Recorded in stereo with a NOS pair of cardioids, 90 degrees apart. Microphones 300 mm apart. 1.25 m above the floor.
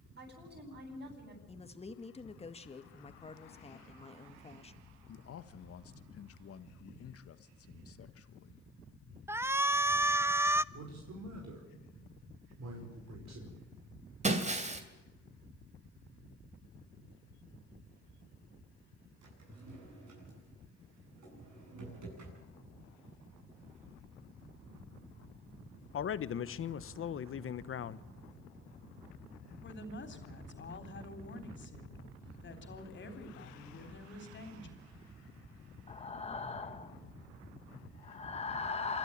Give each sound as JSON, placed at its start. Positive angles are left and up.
{"t": 0.2, "sound": "a woman speaking", "azimuth_deg": -35, "distance_m": 10.0}
{"t": 1.5, "sound": "a woman speaking", "azimuth_deg": 20, "distance_m": 2.0}
{"t": 5.1, "sound": "a man speaking", "azimuth_deg": 50, "distance_m": 1.7}
{"t": 9.3, "sound": "a shout", "azimuth_deg": -10, "distance_m": 0.8}
{"t": 10.7, "sound": "a man speaking", "azimuth_deg": -65, "distance_m": 5.0}
{"t": 14.2, "sound": "breaking glass", "azimuth_deg": -25, "distance_m": 3.0}
{"t": 19.2, "sound": "a drawer", "azimuth_deg": -65, "distance_m": 8.5}
{"t": 25.9, "sound": "a man speaking", "azimuth_deg": 45, "distance_m": 1.1}
{"t": 29.6, "sound": "a woman speaking", "azimuth_deg": 40, "distance_m": 4.0}
{"t": 35.9, "sound": "breathing", "azimuth_deg": 20, "distance_m": 1.8}